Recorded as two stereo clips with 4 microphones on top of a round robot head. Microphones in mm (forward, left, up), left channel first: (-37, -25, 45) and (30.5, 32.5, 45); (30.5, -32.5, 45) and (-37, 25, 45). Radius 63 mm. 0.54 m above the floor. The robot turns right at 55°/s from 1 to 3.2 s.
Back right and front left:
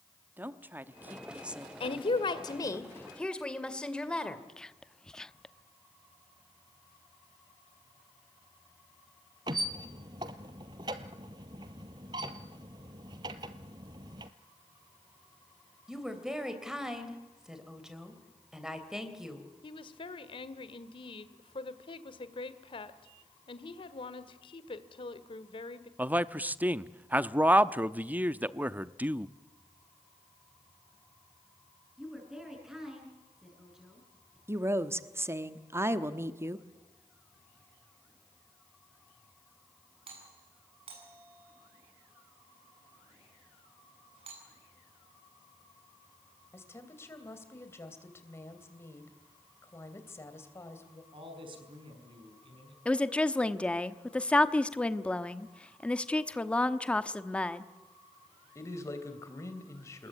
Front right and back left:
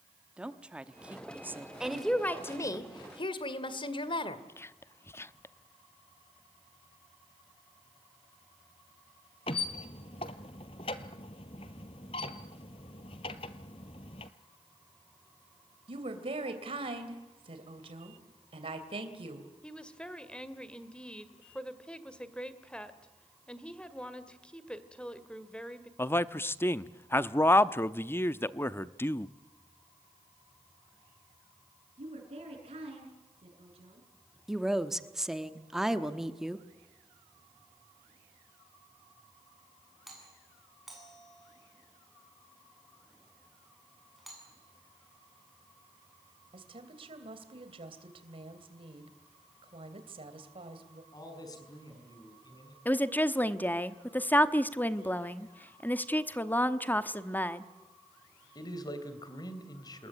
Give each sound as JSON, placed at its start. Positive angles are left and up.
{"t": 0.4, "sound": "a woman speaking", "azimuth_deg": 75, "distance_m": 1.3}
{"t": 1.8, "sound": "a woman speaking", "azimuth_deg": -140, "distance_m": 2.0}
{"t": 4.5, "sound": "whispering", "azimuth_deg": -65, "distance_m": 0.7}
{"t": 9.5, "sound": "a squeak", "azimuth_deg": -5, "distance_m": 1.1}
{"t": 15.9, "sound": "a woman speaking", "azimuth_deg": 125, "distance_m": 3.0}
{"t": 19.6, "sound": "a woman speaking", "azimuth_deg": -120, "distance_m": 1.7}
{"t": 26.0, "sound": "a man speaking", "azimuth_deg": -10, "distance_m": 0.7}
{"t": 32.0, "sound": "a woman speaking", "azimuth_deg": 125, "distance_m": 7.0}
{"t": 34.5, "sound": "a woman speaking", "azimuth_deg": 60, "distance_m": 1.1}
{"t": 40.1, "sound": "a doorbell", "azimuth_deg": 50, "distance_m": 8.0}
{"t": 46.5, "sound": "a woman speaking", "azimuth_deg": 160, "distance_m": 2.5}
{"t": 51.1, "sound": "a man speaking", "azimuth_deg": 10, "distance_m": 5.5}
{"t": 52.9, "sound": "a woman speaking", "azimuth_deg": -80, "distance_m": 1.2}
{"t": 58.5, "sound": "a man speaking", "azimuth_deg": -85, "distance_m": 3.0}